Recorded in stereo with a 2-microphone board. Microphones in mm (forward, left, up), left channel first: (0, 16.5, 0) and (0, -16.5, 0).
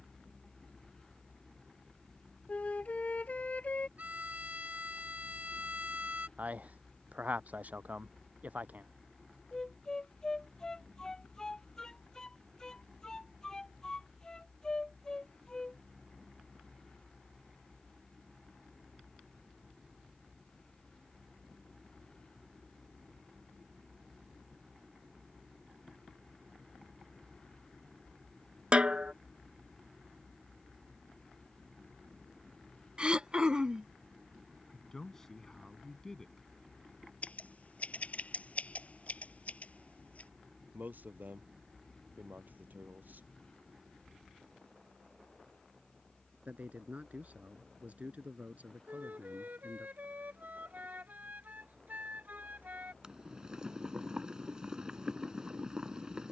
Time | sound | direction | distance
2.5 | a flute | 45° left (ahead or behind) | ?
4.0 | a violin | 45° right (ahead or behind) | ?
6.4 | a man speaking | 50° right (ahead or behind) | ?
9.5 | a flute | 20° left (ahead or behind) | ?
28.7 | a snare drum | 35° right (ahead or behind) | ?
33.0 | throat clearing | 25° right (ahead or behind) | ?
34.7 | a man speaking | 15° left (ahead or behind) | ?
37.2 | scissors | 45° left (ahead or behind) | ?
40.7 | a man speaking | 60° right (ahead or behind) | ?
46.5 | a man speaking | 50° right (ahead or behind) | ?
48.9 | a flute | 60° right (ahead or behind) | ?
53.0 | boiling | 25° right (ahead or behind) | ?